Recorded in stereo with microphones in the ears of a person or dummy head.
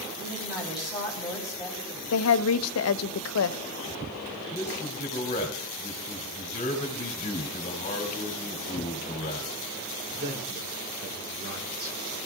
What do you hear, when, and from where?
0.2 s a woman speaking: 5° left (ahead or behind), 3.5 m
2.1 s a woman speaking: 80° left, 0.7 m
4.5 s a man speaking: 35° left (ahead or behind), 2 m
10.1 s a man speaking: 45° right (ahead or behind), 1.5 m